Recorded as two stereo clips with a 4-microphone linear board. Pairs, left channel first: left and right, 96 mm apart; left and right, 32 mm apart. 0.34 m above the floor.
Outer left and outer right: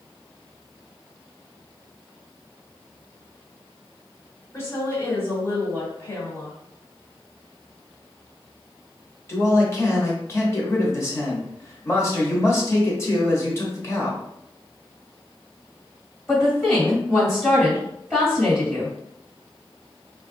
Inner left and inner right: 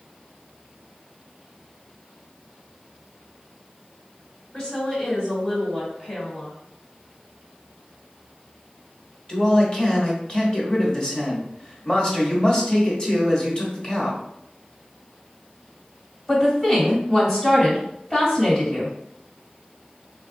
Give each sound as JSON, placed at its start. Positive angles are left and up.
{"t": 4.5, "sound": "a woman speaking", "side_deg": 25, "distance_m": 1.4}
{"t": 9.3, "sound": "a man speaking", "side_deg": 30, "distance_m": 1.0}
{"t": 16.3, "sound": "a woman speaking", "side_deg": 0, "distance_m": 2.0}